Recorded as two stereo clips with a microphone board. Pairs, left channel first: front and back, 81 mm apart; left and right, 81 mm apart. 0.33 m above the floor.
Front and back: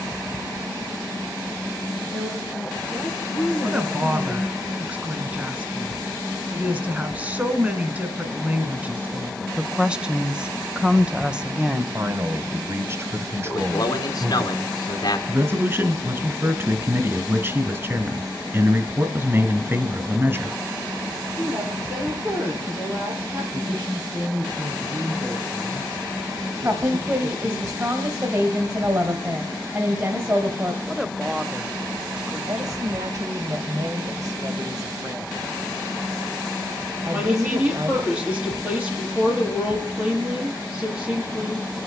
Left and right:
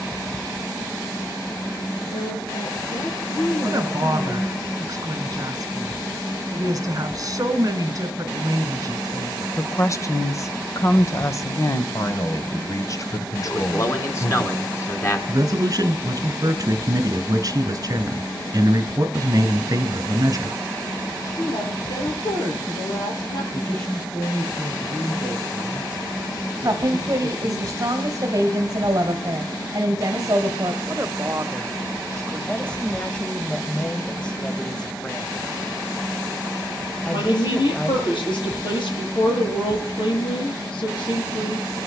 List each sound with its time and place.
2.1 s a woman speaking: 95° left, 3.5 m; by 4.6 s 80° left, 2 m
3.6 s a woman speaking: 115° right, 2 m
9.6 s a woman speaking: 105° left, 1.1 m
11.9 s a man speaking: 130° left, 1.5 m
13.4 s a man speaking: 35° left, 2.5 m
15.3 s a man speaking: 125° right, 2.5 m
21.4 s a woman speaking: 120° left, 8 m
23.5 s a man speaking: 140° left, 8 m
26.6 s a woman speaking: 130° right, 2 m
30.9 s a woman speaking: 110° right, 1.1 m
32.5 s a woman speaking: 165° left, 1.9 m
37.1 s a woman speaking: 105° left, 7.5 m